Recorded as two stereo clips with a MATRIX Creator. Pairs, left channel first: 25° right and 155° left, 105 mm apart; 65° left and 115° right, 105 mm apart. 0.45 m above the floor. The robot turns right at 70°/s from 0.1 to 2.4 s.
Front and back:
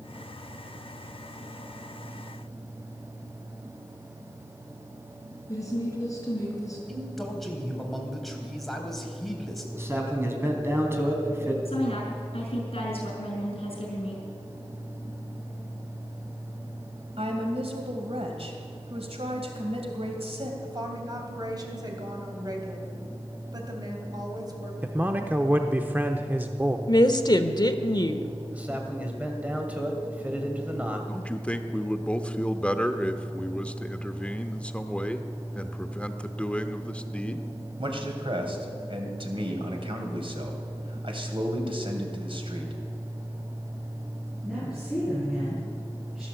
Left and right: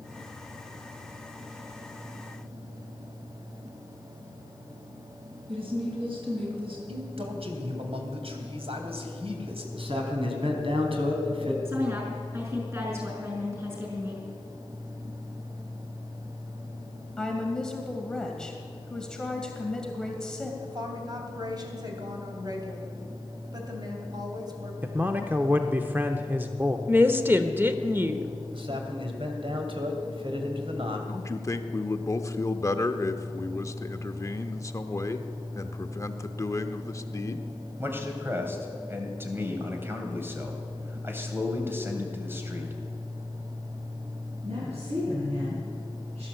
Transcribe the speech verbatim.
But his need was to make this. Indulging him among the trees, I was heedless. The sapling is bent down to it and fit. Summing up, I think that is what Renland has given me. I am a miserable wretch who has tried to commit a great sin. The farming operations had gone on regularly, but the men always worked. If Monica would befriend his bull. Missed him, didn't you? The sapling is bent down to it and fitted into the knot. Don't you think we would both feel better if we was to intervene in some way and prevent the doing of this deed? Much depressed, and to me unaccountably so, I slowly descended to the street. Never see them again.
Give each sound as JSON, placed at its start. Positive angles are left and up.
{"t": 5.5, "sound": "a woman speaking", "azimuth_deg": -80, "distance_m": 5.5}
{"t": 6.9, "sound": "a man speaking", "azimuth_deg": -110, "distance_m": 3.0}
{"t": 9.7, "sound": "a man speaking", "azimuth_deg": -135, "distance_m": 3.0}
{"t": 11.7, "sound": "a woman speaking", "azimuth_deg": -50, "distance_m": 5.0}
{"t": 17.2, "sound": "a woman speaking", "azimuth_deg": 150, "distance_m": 2.0}
{"t": 20.6, "sound": "a woman speaking", "azimuth_deg": -155, "distance_m": 3.0}
{"t": 24.8, "sound": "a man speaking", "azimuth_deg": -155, "distance_m": 0.7}
{"t": 26.9, "sound": "a woman speaking", "azimuth_deg": -50, "distance_m": 1.0}
{"t": 28.5, "sound": "a man speaking", "azimuth_deg": -130, "distance_m": 2.5}
{"t": 31.1, "sound": "a man speaking", "azimuth_deg": 45, "distance_m": 0.8}
{"t": 37.8, "sound": "a man speaking", "azimuth_deg": 180, "distance_m": 2.5}
{"t": 44.5, "sound": "a woman speaking", "azimuth_deg": -115, "distance_m": 7.5}